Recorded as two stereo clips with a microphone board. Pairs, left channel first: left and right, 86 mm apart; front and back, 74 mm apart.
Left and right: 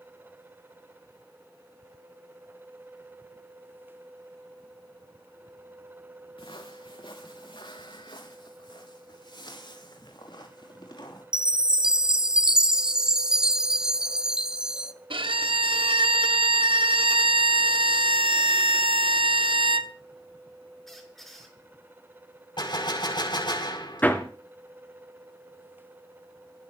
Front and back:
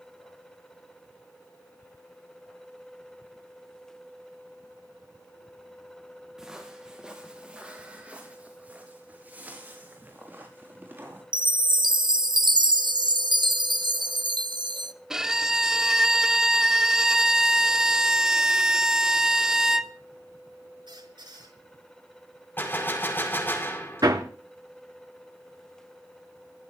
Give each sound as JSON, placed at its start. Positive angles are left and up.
{"t": 6.4, "sound": "footsteps", "azimuth_deg": 100, "distance_m": 4.5}
{"t": 11.3, "sound": "a chime", "azimuth_deg": -175, "distance_m": 0.7}
{"t": 15.1, "sound": "a violin", "azimuth_deg": -95, "distance_m": 0.7}
{"t": 20.9, "sound": "a squeak", "azimuth_deg": 175, "distance_m": 6.0}
{"t": 22.6, "sound": "a gunshot", "azimuth_deg": 60, "distance_m": 5.0}
{"t": 24.0, "sound": "hammering", "azimuth_deg": 155, "distance_m": 2.5}